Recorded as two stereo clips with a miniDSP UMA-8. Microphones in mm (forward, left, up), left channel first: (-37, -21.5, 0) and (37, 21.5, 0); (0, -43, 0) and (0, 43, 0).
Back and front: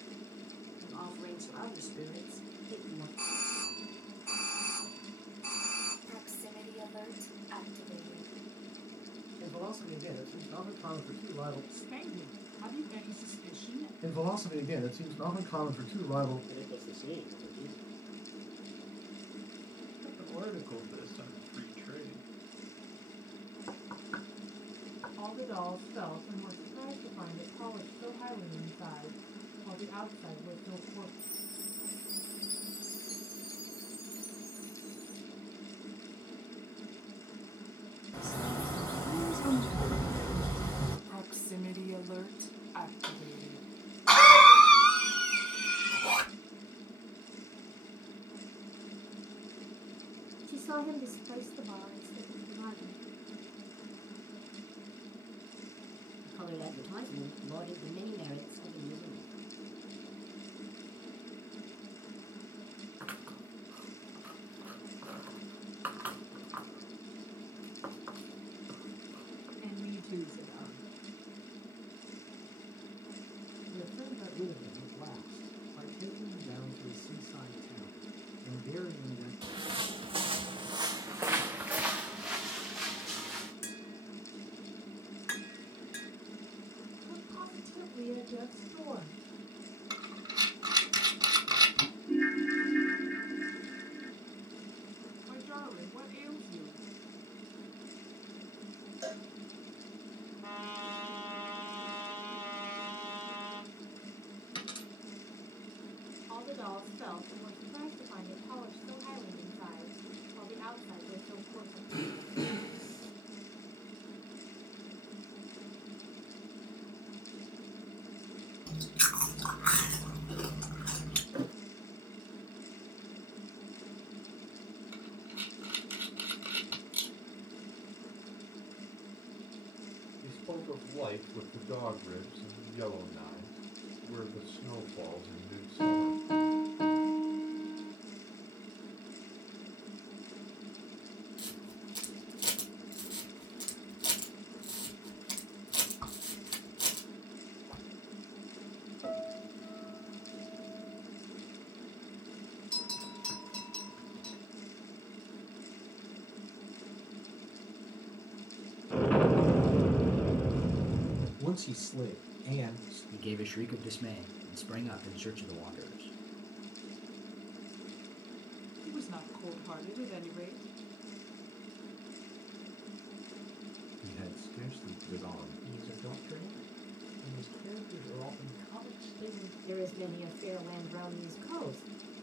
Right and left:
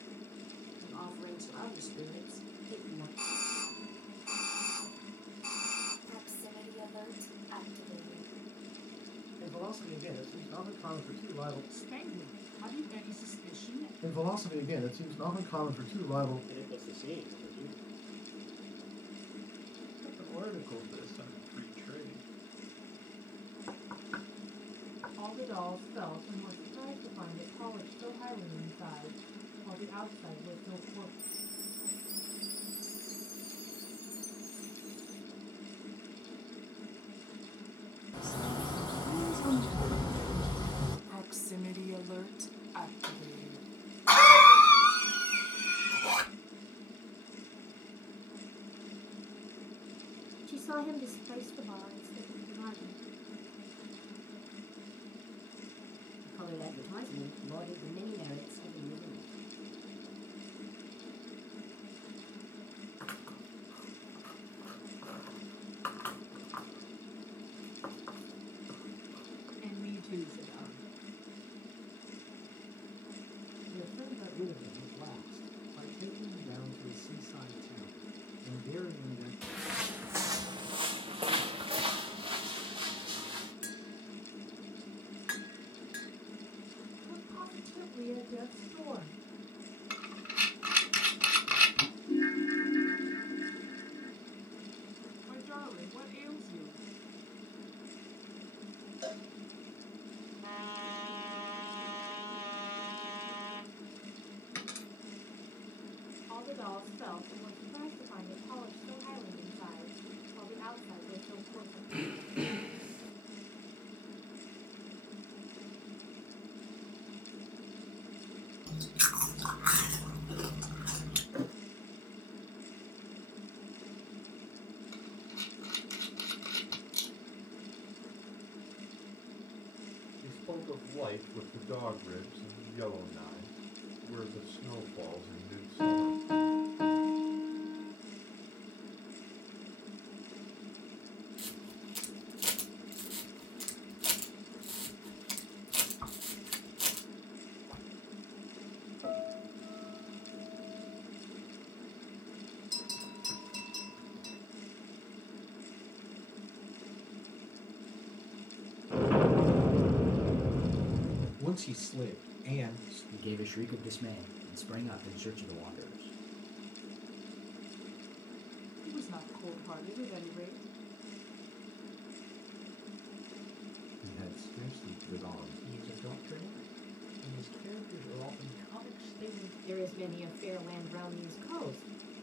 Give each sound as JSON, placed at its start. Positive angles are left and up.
{"t": 0.8, "sound": "a woman speaking", "azimuth_deg": -125, "distance_m": 2.0}
{"t": 3.2, "sound": "a doorbell", "azimuth_deg": -165, "distance_m": 1.9}
{"t": 6.0, "sound": "a woman speaking", "azimuth_deg": 125, "distance_m": 2.5}
{"t": 9.4, "sound": "a man speaking", "azimuth_deg": -15, "distance_m": 1.4}
{"t": 11.7, "sound": "a woman speaking", "azimuth_deg": -25, "distance_m": 1.3}
{"t": 14.0, "sound": "a man speaking", "azimuth_deg": -130, "distance_m": 1.8}
{"t": 16.5, "sound": "a man speaking", "azimuth_deg": 180, "distance_m": 3.0}
{"t": 20.0, "sound": "a man speaking", "azimuth_deg": -30, "distance_m": 1.2}
{"t": 23.7, "sound": "knocking", "azimuth_deg": -155, "distance_m": 0.8}
{"t": 25.2, "sound": "a woman speaking", "azimuth_deg": 145, "distance_m": 1.4}
{"t": 31.2, "sound": "a chime", "azimuth_deg": -125, "distance_m": 2.5}
{"t": 38.1, "sound": "a bird", "azimuth_deg": -105, "distance_m": 2.5}
{"t": 41.1, "sound": "a woman speaking", "azimuth_deg": 170, "distance_m": 1.1}
{"t": 43.0, "sound": "a cough", "azimuth_deg": -85, "distance_m": 1.8}
{"t": 45.9, "sound": "a zipper", "azimuth_deg": -140, "distance_m": 3.0}
{"t": 50.5, "sound": "a woman speaking", "azimuth_deg": 10, "distance_m": 1.3}
{"t": 56.2, "sound": "a woman speaking", "azimuth_deg": -35, "distance_m": 1.5}
{"t": 63.0, "sound": "scissors", "azimuth_deg": -30, "distance_m": 0.8}
{"t": 69.6, "sound": "a woman speaking", "azimuth_deg": 25, "distance_m": 1.2}
{"t": 73.7, "sound": "a man speaking", "azimuth_deg": 150, "distance_m": 1.5}
{"t": 79.4, "sound": "footsteps", "azimuth_deg": -5, "distance_m": 0.9}
{"t": 83.6, "sound": "tapping", "azimuth_deg": 160, "distance_m": 2.0}
{"t": 87.0, "sound": "a woman speaking", "azimuth_deg": 50, "distance_m": 1.5}
{"t": 89.9, "sound": "breathing", "azimuth_deg": 25, "distance_m": 1.5}
{"t": 92.1, "sound": "a ringtone", "azimuth_deg": -65, "distance_m": 0.7}
{"t": 95.3, "sound": "a woman speaking", "azimuth_deg": -15, "distance_m": 1.2}
{"t": 99.0, "sound": "a cowbell", "azimuth_deg": 75, "distance_m": 0.9}
{"t": 100.4, "sound": "a trumpet", "azimuth_deg": 145, "distance_m": 2.5}
{"t": 104.5, "sound": "a dropped coin", "azimuth_deg": -150, "distance_m": 1.4}
{"t": 106.3, "sound": "a woman speaking", "azimuth_deg": -40, "distance_m": 1.2}
{"t": 111.9, "sound": "throat clearing", "azimuth_deg": 165, "distance_m": 0.8}
{"t": 118.7, "sound": "chewing", "azimuth_deg": 150, "distance_m": 1.3}
{"t": 121.3, "sound": "a thud", "azimuth_deg": 50, "distance_m": 0.8}
{"t": 124.9, "sound": "breathing", "azimuth_deg": -35, "distance_m": 0.9}
{"t": 130.2, "sound": "a man speaking", "azimuth_deg": -140, "distance_m": 3.0}
{"t": 135.8, "sound": "a piano", "azimuth_deg": 175, "distance_m": 2.5}
{"t": 141.4, "sound": "a camera shutter", "azimuth_deg": 180, "distance_m": 2.0}
{"t": 146.0, "sound": "a whoosh", "azimuth_deg": 60, "distance_m": 1.2}
{"t": 149.0, "sound": "a piano", "azimuth_deg": 140, "distance_m": 1.9}
{"t": 152.7, "sound": "a bell", "azimuth_deg": 130, "distance_m": 1.8}
{"t": 158.9, "sound": "an explosion", "azimuth_deg": 140, "distance_m": 1.3}
{"t": 161.4, "sound": "a man speaking", "azimuth_deg": -175, "distance_m": 3.0}
{"t": 163.1, "sound": "a man speaking", "azimuth_deg": 125, "distance_m": 1.4}
{"t": 168.8, "sound": "a woman speaking", "azimuth_deg": -60, "distance_m": 1.1}
{"t": 174.0, "sound": "a man speaking", "azimuth_deg": -100, "distance_m": 1.9}
{"t": 175.6, "sound": "a man speaking", "azimuth_deg": -175, "distance_m": 4.0}
{"t": 179.7, "sound": "a woman speaking", "azimuth_deg": 25, "distance_m": 1.6}